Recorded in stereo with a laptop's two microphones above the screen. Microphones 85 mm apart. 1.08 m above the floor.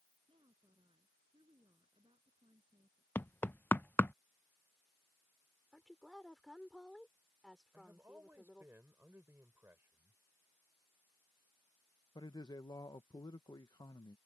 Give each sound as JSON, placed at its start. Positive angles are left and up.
{"t": 0.3, "sound": "a woman speaking", "side_deg": -85}
{"t": 3.1, "sound": "knocking", "side_deg": 25}
{"t": 5.7, "sound": "a woman speaking", "side_deg": 0}
{"t": 7.7, "sound": "a man speaking", "side_deg": -25}
{"t": 12.2, "sound": "a man speaking", "side_deg": 55}